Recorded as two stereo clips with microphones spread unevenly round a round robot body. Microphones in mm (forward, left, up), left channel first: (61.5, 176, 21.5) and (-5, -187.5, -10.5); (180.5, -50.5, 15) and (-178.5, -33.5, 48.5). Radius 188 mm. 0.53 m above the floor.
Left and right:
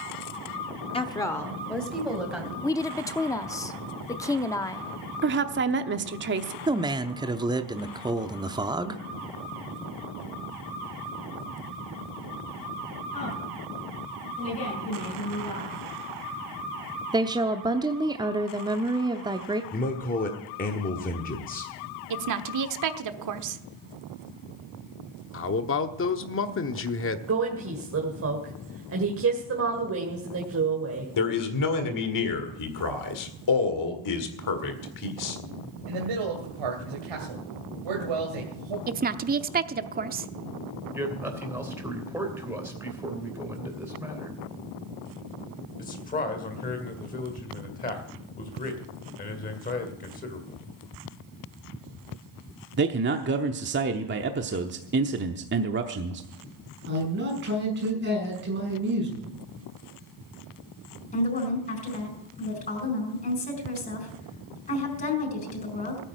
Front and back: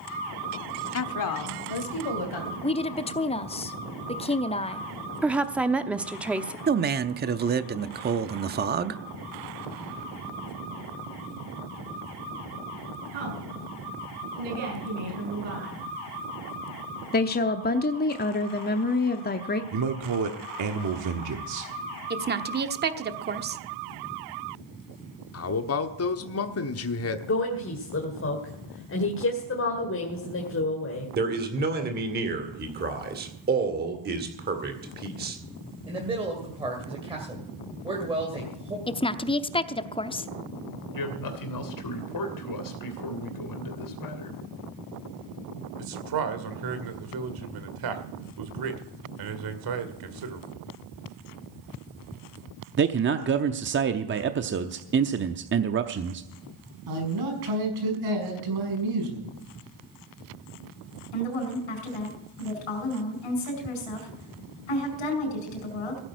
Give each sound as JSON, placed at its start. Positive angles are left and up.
{"t": 0.9, "sound": "a woman speaking", "azimuth_deg": 5, "distance_m": 1.1}
{"t": 2.6, "sound": "a woman speaking", "azimuth_deg": 0, "distance_m": 0.7}
{"t": 5.2, "sound": "a woman speaking", "azimuth_deg": -90, "distance_m": 0.9}
{"t": 6.7, "sound": "a man speaking", "azimuth_deg": -150, "distance_m": 0.7}
{"t": 13.1, "sound": "a woman speaking", "azimuth_deg": 155, "distance_m": 7.0}
{"t": 17.1, "sound": "a woman speaking", "azimuth_deg": -35, "distance_m": 0.8}
{"t": 19.7, "sound": "a man speaking", "azimuth_deg": 145, "distance_m": 1.1}
{"t": 22.1, "sound": "a woman speaking", "azimuth_deg": -120, "distance_m": 1.1}
{"t": 25.3, "sound": "a man speaking", "azimuth_deg": 30, "distance_m": 1.1}
{"t": 27.3, "sound": "a woman speaking", "azimuth_deg": -50, "distance_m": 2.0}
{"t": 31.2, "sound": "a man speaking", "azimuth_deg": 115, "distance_m": 2.0}
{"t": 35.9, "sound": "a man speaking", "azimuth_deg": -105, "distance_m": 2.5}
{"t": 38.9, "sound": "a woman speaking", "azimuth_deg": -60, "distance_m": 0.7}
{"t": 40.9, "sound": "a man speaking", "azimuth_deg": -20, "distance_m": 3.0}
{"t": 45.8, "sound": "a man speaking", "azimuth_deg": 150, "distance_m": 2.0}
{"t": 52.8, "sound": "a man speaking", "azimuth_deg": -135, "distance_m": 0.8}
{"t": 56.9, "sound": "a man speaking", "azimuth_deg": -165, "distance_m": 6.0}
{"t": 61.1, "sound": "a woman speaking", "azimuth_deg": 15, "distance_m": 5.0}